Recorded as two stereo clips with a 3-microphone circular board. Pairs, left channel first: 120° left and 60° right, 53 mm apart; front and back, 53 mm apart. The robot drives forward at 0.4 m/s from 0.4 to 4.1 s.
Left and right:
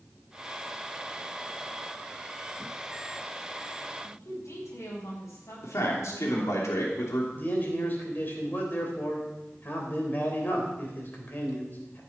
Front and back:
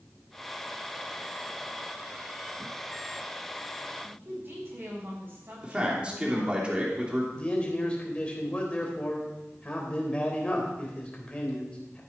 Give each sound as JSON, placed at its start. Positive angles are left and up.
{"t": 4.0, "sound": "a woman speaking", "azimuth_deg": 140, "distance_m": 4.0}
{"t": 5.6, "sound": "a man speaking", "azimuth_deg": 115, "distance_m": 3.0}
{"t": 7.3, "sound": "a man speaking", "azimuth_deg": 70, "distance_m": 3.5}